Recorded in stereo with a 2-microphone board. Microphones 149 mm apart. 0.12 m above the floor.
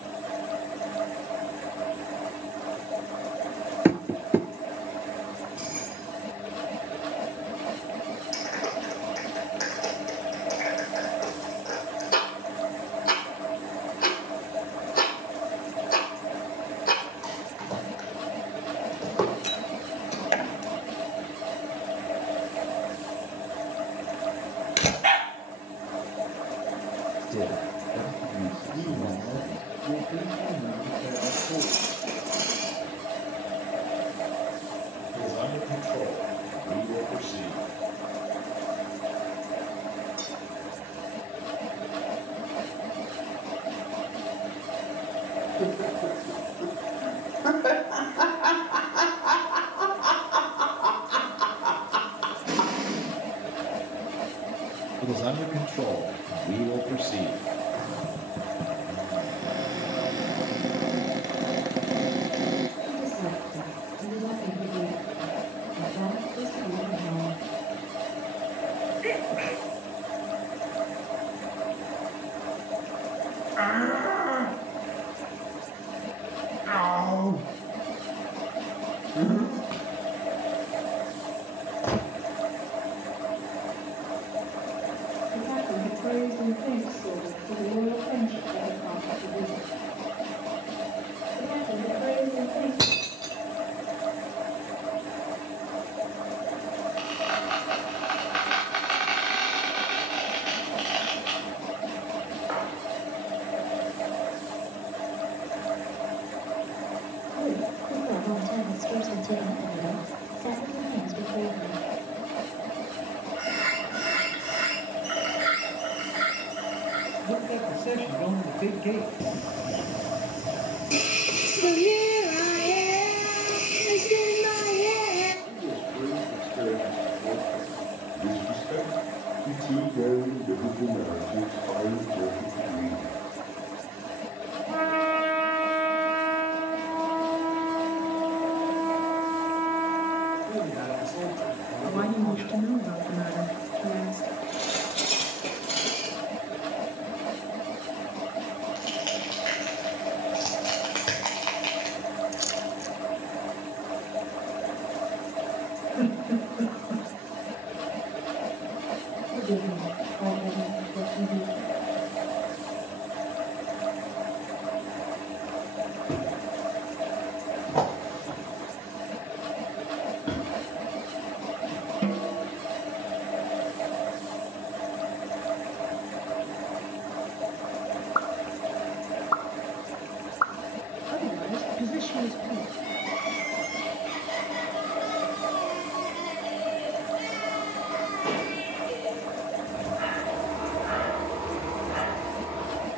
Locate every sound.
3.9 s tapping: 15° right (ahead or behind), 0.6 m
5.3 s keys jangling: 10° right (ahead or behind), 2.5 m
8.3 s a clap: 20° left (ahead or behind), 5 m
12.1 s ticking: 80° left, 1.6 m
17.2 s a rattle: 5° right (ahead or behind), 5.5 m
19.4 s a door slam: 50° left (ahead or behind), 1.1 m
25.0 s a dog barking: 55° right (ahead or behind), 2.0 m
27.2 s a man speaking: 30° left (ahead or behind), 2.5 m
28.7 s a man speaking: 30° left (ahead or behind), 2.5 m
31.1 s dishes clattering: 20° right (ahead or behind), 2.5 m
35.1 s a man speaking: 45° left (ahead or behind), 4.5 m
40.2 s cutlery clinking: 15° right (ahead or behind), 3.5 m
45.6 s laughter: 30° left (ahead or behind), 6 m
52.5 s an explosion: 30° right (ahead or behind), 2.5 m
55.0 s a man speaking: 10° right (ahead or behind), 2 m
57.7 s a cupboard door: 25° right (ahead or behind), 1.0 m
62.8 s a woman speaking: 10° left (ahead or behind), 3.5 m
69.0 s a sneeze: 5° right (ahead or behind), 2.0 m
73.6 s a shout: 15° left (ahead or behind), 1.4 m
79.7 s a pop: 20° right (ahead or behind), 4 m
81.8 s a gunshot: 15° left (ahead or behind), 1.6 m
85.3 s a woman speaking: 35° left (ahead or behind), 5.5 m
91.4 s a woman speaking: 15° right (ahead or behind), 4 m
92.8 s breaking glass: 25° right (ahead or behind), 1.2 m
97.0 s a squeak: centre (ahead or behind), 6 m
102.5 s a gunshot: 15° right (ahead or behind), 3.5 m
107.4 s a woman speaking: 25° left (ahead or behind), 3.5 m
113.4 s a bird: 15° left (ahead or behind), 7 m
117.2 s a man speaking: 50° left (ahead or behind), 2.5 m
119.2 s singing: 60° left (ahead or behind), 0.7 m
125.5 s a man speaking: 10° right (ahead or behind), 3.5 m
128.2 s a man speaking: 30° left (ahead or behind), 5.5 m
134.7 s a trumpet: centre (ahead or behind), 7 m
140.5 s a man speaking: centre (ahead or behind), 6.5 m
141.9 s a woman speaking: 10° left (ahead or behind), 1.7 m
144.4 s dishes clattering: 45° left (ahead or behind), 2.5 m
148.8 s crushing: 30° left (ahead or behind), 3 m
152.3 s a splash: 20° right (ahead or behind), 0.6 m
156.0 s a giggle: 5° right (ahead or behind), 7 m
159.3 s a woman speaking: 20° left (ahead or behind), 5 m
166.1 s a thud: 25° left (ahead or behind), 6.5 m
172.0 s a snare drum: 50° right (ahead or behind), 1.6 m
178.2 s a pop: 30° left (ahead or behind), 0.6 m
181.1 s a woman speaking: 5° left (ahead or behind), 1.9 m
182.8 s crying: 55° left (ahead or behind), 3.5 m
188.2 s a door slam: 25° left (ahead or behind), 6.5 m
189.7 s breathing: 10° right (ahead or behind), 6 m